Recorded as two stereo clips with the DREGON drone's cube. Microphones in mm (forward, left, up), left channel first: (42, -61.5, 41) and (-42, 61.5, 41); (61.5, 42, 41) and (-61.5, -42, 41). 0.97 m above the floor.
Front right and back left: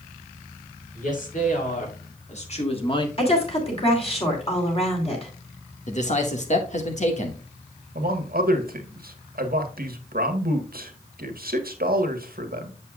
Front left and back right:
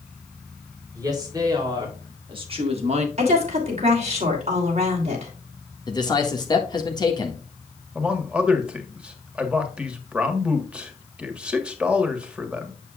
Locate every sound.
0.9 s a woman speaking: 80° right, 4 m; by 3.1 s 110° right, 1.6 m
3.2 s a woman speaking: 105° right, 3 m
5.9 s a man speaking: 25° right, 1.7 m
8.0 s a man speaking: 130° left, 1.4 m